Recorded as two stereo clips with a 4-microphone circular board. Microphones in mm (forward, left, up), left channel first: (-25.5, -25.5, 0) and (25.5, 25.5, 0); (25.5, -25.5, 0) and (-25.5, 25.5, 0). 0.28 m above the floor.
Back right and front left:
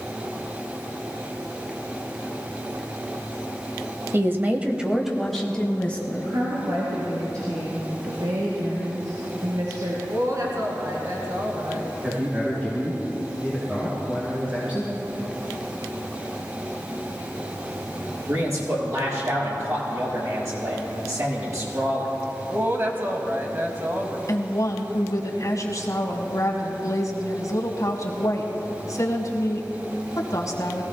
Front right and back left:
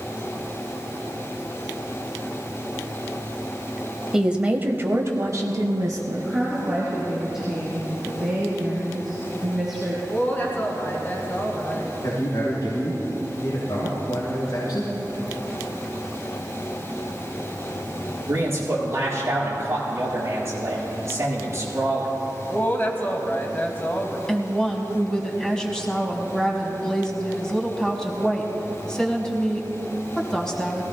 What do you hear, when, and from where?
4.1 s a woman speaking: 60° left, 1.0 m; by 6.3 s 160° left, 1.9 m
6.1 s a woman speaking: 55° left, 3.5 m
10.1 s a woman speaking: 20° left, 3.5 m
12.0 s a man speaking: 25° right, 3.5 m
18.3 s a man speaking: 90° left, 4.5 m
22.5 s a woman speaking: 5° left, 1.9 m
24.3 s a woman speaking: 120° right, 2 m